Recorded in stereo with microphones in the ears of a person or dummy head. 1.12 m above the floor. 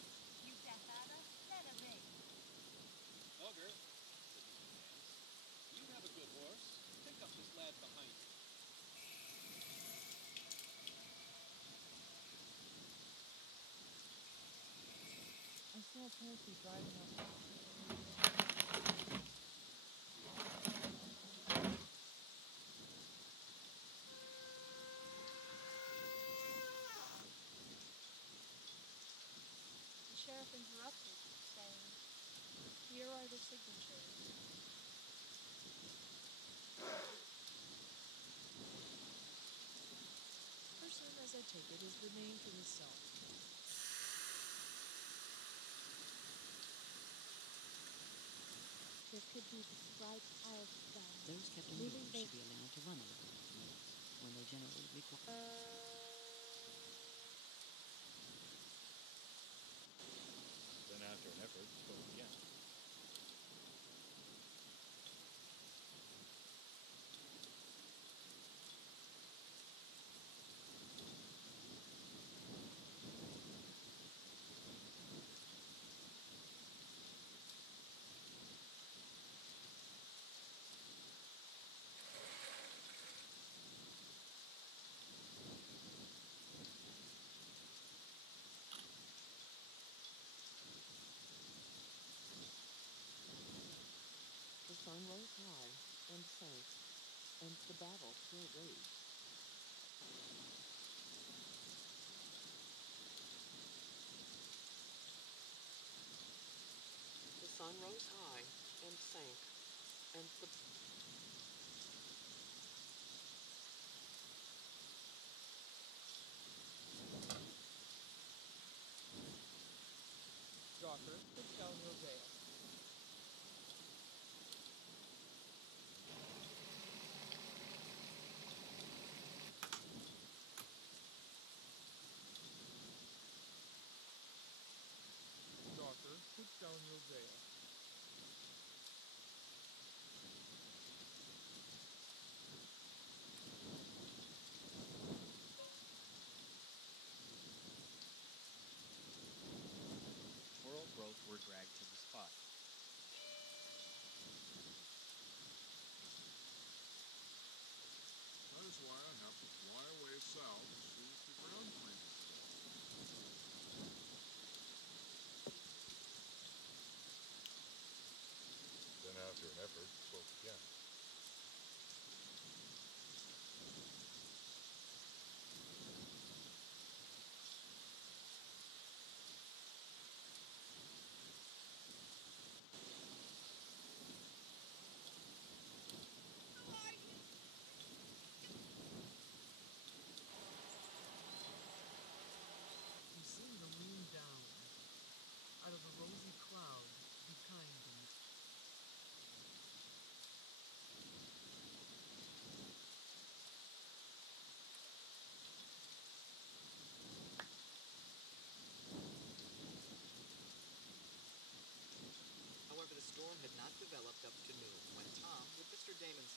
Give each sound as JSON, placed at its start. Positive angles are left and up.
{"t": 0.4, "sound": "a woman speaking", "side_deg": 50}
{"t": 3.4, "sound": "a man speaking", "side_deg": -30}
{"t": 9.0, "sound": "a running tap", "side_deg": 45}
{"t": 15.7, "sound": "a woman speaking", "side_deg": -15}
{"t": 17.2, "sound": "a cupboard door", "side_deg": -10}
{"t": 24.1, "sound": "a squeak", "side_deg": 75}
{"t": 30.1, "sound": "a woman speaking", "side_deg": -5}
{"t": 36.8, "sound": "a scream", "side_deg": 20}
{"t": 40.8, "sound": "a woman speaking", "side_deg": -75}
{"t": 43.7, "sound": "frying", "side_deg": -55}
{"t": 49.1, "sound": "a woman speaking", "side_deg": 35}
{"t": 51.3, "sound": "a man speaking", "side_deg": 35}
{"t": 55.3, "sound": "a guitar", "side_deg": 10}
{"t": 60.9, "sound": "a man speaking", "side_deg": -45}
{"t": 81.9, "sound": "a sliding door", "side_deg": -40}
{"t": 88.7, "sound": "a camera shutter", "side_deg": -35}
{"t": 94.7, "sound": "a woman speaking", "side_deg": 20}
{"t": 107.4, "sound": "a woman speaking", "side_deg": 10}
{"t": 117.2, "sound": "a door slam", "side_deg": -75}
{"t": 120.8, "sound": "a woman speaking", "side_deg": -30}
{"t": 126.1, "sound": "boiling", "side_deg": -15}
{"t": 129.6, "sound": "a cupboard door", "side_deg": -70}
{"t": 135.8, "sound": "a woman speaking", "side_deg": -65}
{"t": 145.6, "sound": "dishes clattering", "side_deg": 65}
{"t": 150.6, "sound": "a man speaking", "side_deg": 5}
{"t": 153.1, "sound": "a violin", "side_deg": 75}
{"t": 158.5, "sound": "a man speaking", "side_deg": 65}
{"t": 165.5, "sound": "a finger snap", "side_deg": 60}
{"t": 169.0, "sound": "a man speaking", "side_deg": 15}
{"t": 186.6, "sound": "a shout", "side_deg": -80}
{"t": 190.3, "sound": "a bird", "side_deg": -35}
{"t": 193.1, "sound": "a woman speaking", "side_deg": 85}
{"t": 207.4, "sound": "a clap", "side_deg": -10}
{"t": 212.7, "sound": "a man speaking", "side_deg": -50}